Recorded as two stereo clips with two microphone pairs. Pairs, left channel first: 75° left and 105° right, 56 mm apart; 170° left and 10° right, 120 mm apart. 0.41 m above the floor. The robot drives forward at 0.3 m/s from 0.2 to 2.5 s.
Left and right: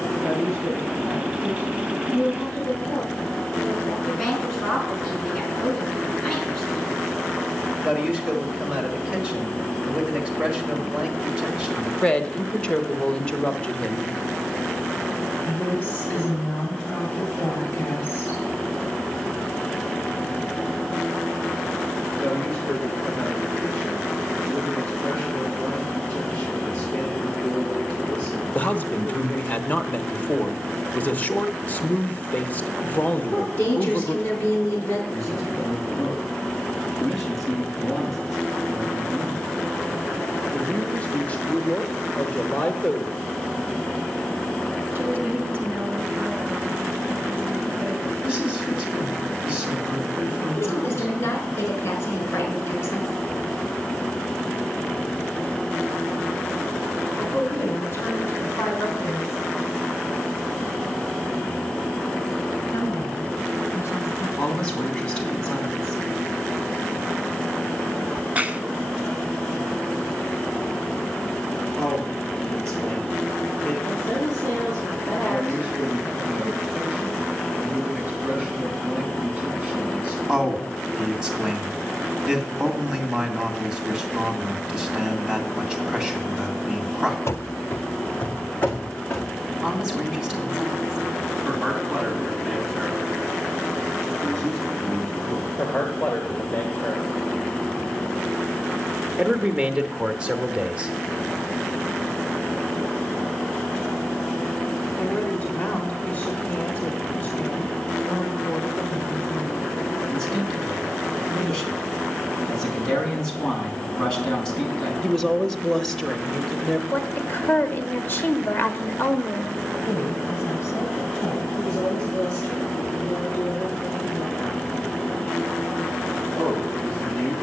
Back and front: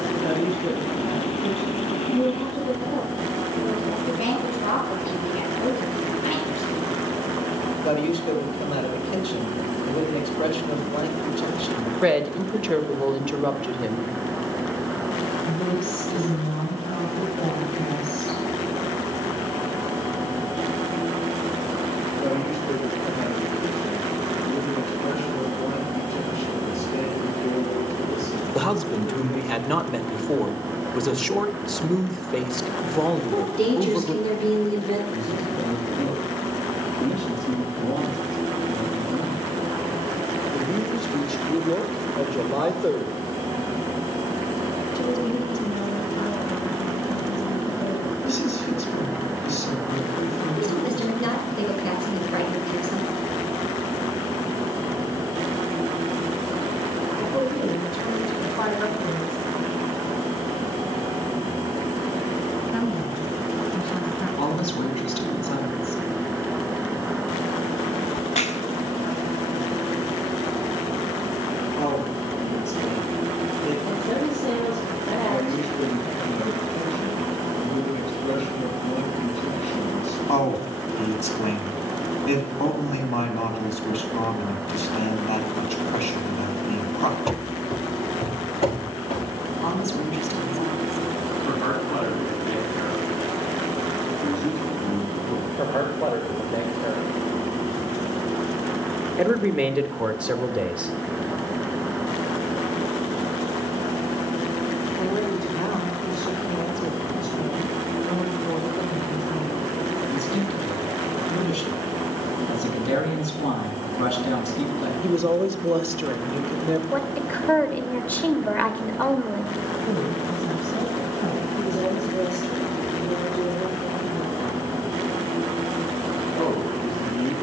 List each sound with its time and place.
0.2 s a man speaking: 135° left, 8 m
2.1 s a woman speaking: 140° left, 6 m
4.1 s a woman speaking: 160° left, 5 m
7.8 s a man speaking: 170° right, 2 m
12.0 s a woman speaking: 55° left, 1.0 m
15.4 s a woman speaking: 135° left, 3 m
22.2 s a man speaking: 145° left, 7.5 m
28.6 s a man speaking: 90° left, 1.0 m
33.1 s a woman speaking: 135° left, 5.5 m
35.1 s a man speaking: 160° left, 6 m
40.5 s a man speaking: 95° left, 1.1 m
45.0 s a woman speaking: 145° right, 2 m
48.2 s a woman speaking: 175° right, 3 m
50.6 s a woman speaking: 120° left, 4.5 m
57.2 s a woman speaking: 125° left, 4 m
62.7 s a woman speaking: 95° left, 2.5 m
64.4 s a woman speaking: 150° left, 3 m
68.1 s a crack: 165° right, 0.6 m
71.8 s a man speaking: 145° left, 7 m
73.8 s a woman speaking: 140° left, 5.5 m
75.3 s a man speaking: 170° right, 5.5 m
80.3 s a man speaking: straight behind, 2.5 m
87.3 s running footsteps: 75° left, 0.6 m; by 89.3 s 145° left, 3 m
89.6 s a woman speaking: straight behind, 3 m
91.5 s a man speaking: 165° left, 3 m
94.2 s a man speaking: 155° left, 5.5 m
95.6 s a man speaking: 120° left, 1.8 m
99.2 s a man speaking: 75° right, 0.9 m
105.0 s a woman speaking: 130° left, 1.3 m
110.1 s a man speaking: 155° left, 4 m
115.0 s a woman speaking: 15° right, 0.7 m
116.9 s a woman speaking: 105° left, 1.2 m
119.8 s a woman speaking: 110° left, 2.5 m
121.6 s a woman speaking: 150° left, 6.5 m
126.3 s a man speaking: 145° left, 7.5 m